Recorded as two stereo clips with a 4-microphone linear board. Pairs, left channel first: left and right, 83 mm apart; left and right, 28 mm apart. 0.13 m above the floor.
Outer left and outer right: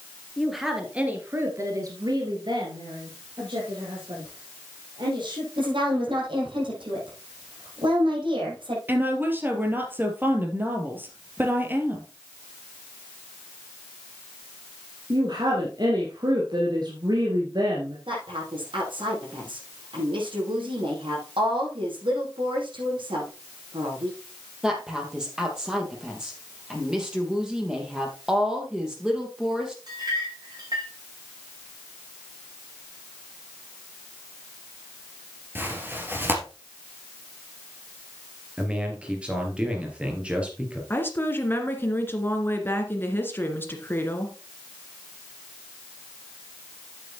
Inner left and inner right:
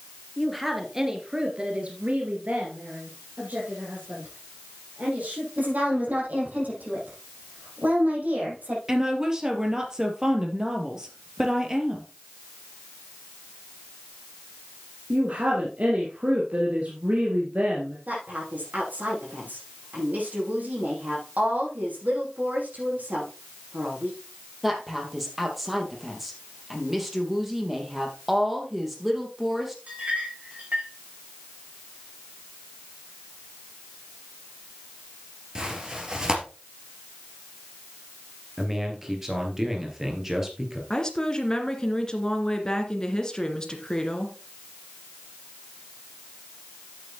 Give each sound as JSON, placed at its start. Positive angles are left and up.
{"t": 0.4, "sound": "a woman speaking", "side_deg": 0, "distance_m": 2.5}
{"t": 5.6, "sound": "a woman speaking", "side_deg": -70, "distance_m": 6.5}
{"t": 8.9, "sound": "a woman speaking", "side_deg": -25, "distance_m": 2.5}
{"t": 15.1, "sound": "a woman speaking", "side_deg": -55, "distance_m": 2.5}
{"t": 18.1, "sound": "a woman speaking", "side_deg": -75, "distance_m": 6.5}
{"t": 24.6, "sound": "a woman speaking", "side_deg": -10, "distance_m": 3.5}
{"t": 29.9, "sound": "a clink", "side_deg": -50, "distance_m": 5.0}
{"t": 35.5, "sound": "tearing paper", "side_deg": -25, "distance_m": 2.5}
{"t": 38.6, "sound": "a man speaking", "side_deg": -15, "distance_m": 3.5}
{"t": 40.9, "sound": "a woman speaking", "side_deg": 25, "distance_m": 2.0}